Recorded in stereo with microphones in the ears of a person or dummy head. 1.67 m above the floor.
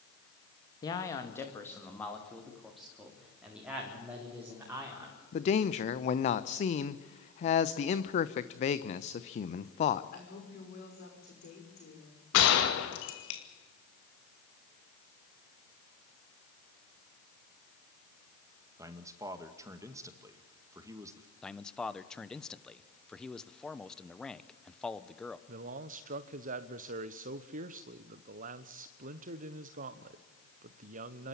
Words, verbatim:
The ion differs from the molecule, the corpuscle, and the atom in that it is an ion. The danger, when not seen, has the imperfect vagueness of human thought. I hope your will's up to date, dear. Simon's father turned instantly, for he was the... Simon's father turned instantly, for he was the foremost in the rank, and followed the girl. Milon struck his adversary so fiercely that the lance splintered in his gauntlet, but the young knight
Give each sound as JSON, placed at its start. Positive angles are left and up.
{"t": 0.8, "sound": "a man speaking", "side_deg": 25, "distance_m": 2.0}
{"t": 5.3, "sound": "a man speaking", "side_deg": 35, "distance_m": 0.9}
{"t": 10.1, "sound": "a woman speaking", "side_deg": 55, "distance_m": 5.5}
{"t": 12.3, "sound": "a gunshot", "side_deg": 80, "distance_m": 2.5}
{"t": 18.8, "sound": "a man speaking", "side_deg": -20, "distance_m": 1.7}
{"t": 21.4, "sound": "a man speaking", "side_deg": 5, "distance_m": 1.0}
{"t": 25.5, "sound": "a man speaking", "side_deg": -45, "distance_m": 1.0}